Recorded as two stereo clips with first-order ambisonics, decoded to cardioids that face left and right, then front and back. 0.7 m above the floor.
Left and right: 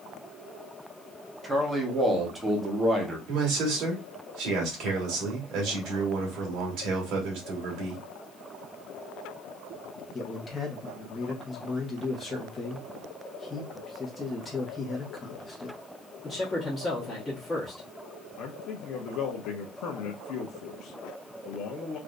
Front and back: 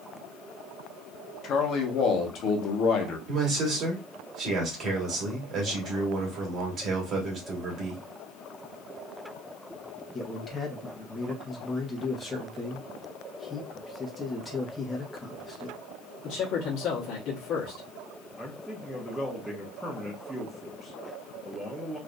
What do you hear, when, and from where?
1.4 s a man speaking: 15° right, 0.9 m
3.3 s a man speaking: 125° right, 1.6 m
10.1 s a man speaking: 50° left, 0.9 m
16.2 s a man speaking: 15° left, 1.1 m
18.4 s a man speaking: 90° left, 0.7 m